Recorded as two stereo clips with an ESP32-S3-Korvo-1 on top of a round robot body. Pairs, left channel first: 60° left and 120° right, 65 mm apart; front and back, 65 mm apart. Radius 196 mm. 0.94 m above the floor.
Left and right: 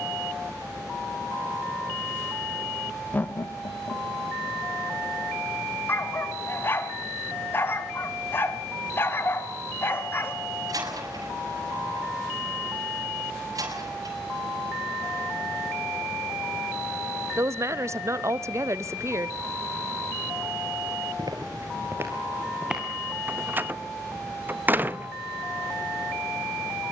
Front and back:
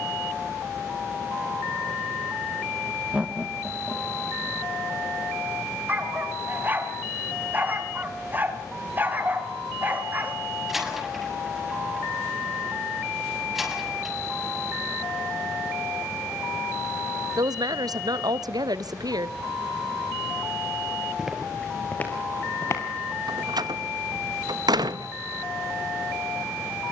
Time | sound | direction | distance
3.1 | laughter | 120° left | 0.6 m
5.9 | a dog barking | 115° left | 1.7 m
10.7 | a door slam | 90° right | 7 m
17.4 | a woman speaking | 165° right | 1.1 m
21.2 | footsteps | 100° right | 1.1 m
23.3 | a door slam | 175° left | 0.9 m